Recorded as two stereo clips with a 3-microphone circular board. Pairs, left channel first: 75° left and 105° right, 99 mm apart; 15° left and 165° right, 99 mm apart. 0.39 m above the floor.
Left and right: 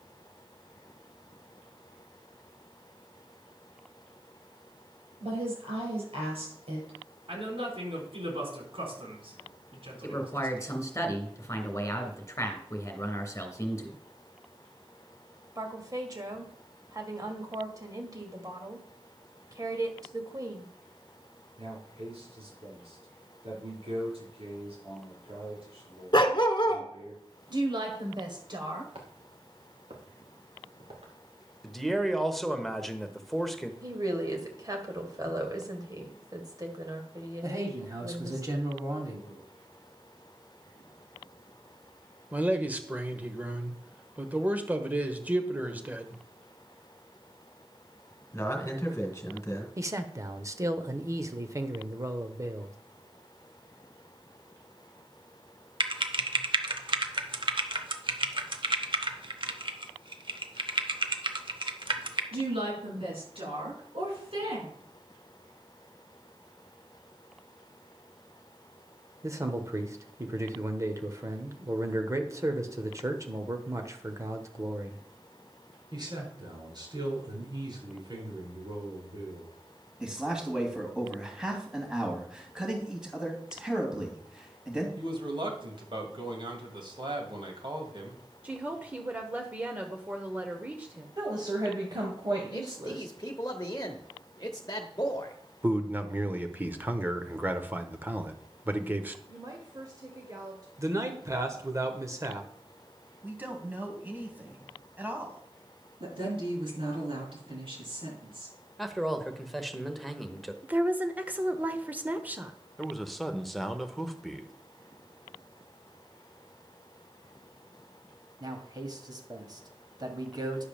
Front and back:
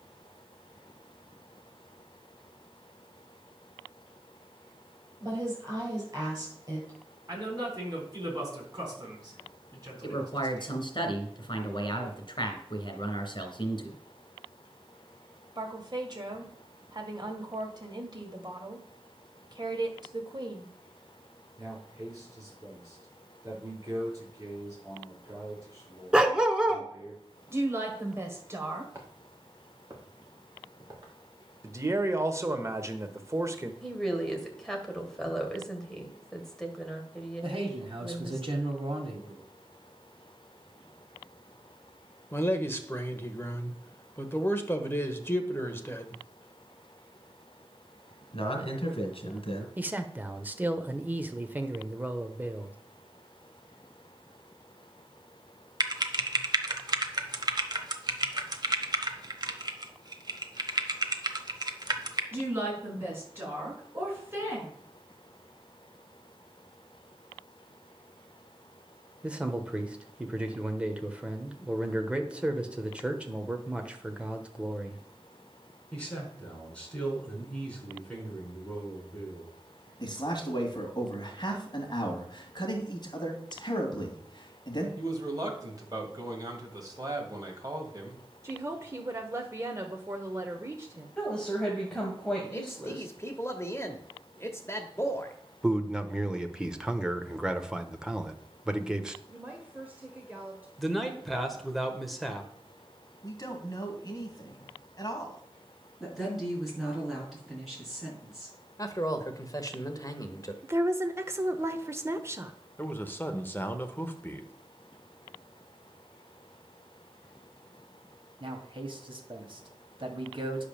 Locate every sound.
5.2 s a woman speaking: 110° right, 7.5 m
7.3 s a man speaking: 115° right, 4 m
10.0 s a man speaking: 20° left, 2.5 m
15.6 s a woman speaking: 145° right, 2 m
21.6 s a man speaking: 105° right, 6 m
26.1 s a dog barking: 115° left, 1.0 m
27.5 s a woman speaking: 110° right, 1.7 m
28.9 s footsteps: 105° right, 3 m; by 31.1 s 120° right, 4 m
31.6 s a man speaking: 160° left, 1.0 m
33.8 s a woman speaking: 70° right, 2 m
37.4 s a man speaking: 150° right, 2 m
42.3 s a man speaking: 40° right, 1.2 m
48.3 s a man speaking: 10° left, 2.5 m
49.8 s a man speaking: 110° right, 0.9 m
55.8 s typing on a keyboard: 130° right, 1.0 m
62.3 s a woman speaking: 100° right, 5.5 m
69.2 s a man speaking: 100° right, 1.1 m
75.9 s a man speaking: 65° right, 4.5 m
80.0 s a man speaking: 25° right, 2.5 m
85.0 s a man speaking: 125° right, 2.5 m
88.4 s a woman speaking: 160° right, 1.0 m
91.2 s a woman speaking: 65° right, 1.8 m
92.5 s a man speaking: 65° left, 1.0 m
95.6 s a man speaking: 100° right, 0.8 m
99.3 s a woman speaking: 100° right, 1.7 m
100.8 s a man speaking: 75° right, 1.2 m
103.2 s a man speaking: 35° right, 2.5 m
106.0 s a woman speaking: 80° right, 5 m
108.8 s a man speaking: 15° right, 1.2 m
110.6 s a woman speaking: 155° right, 0.9 m
112.8 s a man speaking: 15° right, 0.9 m
118.4 s a man speaking: 145° right, 1.9 m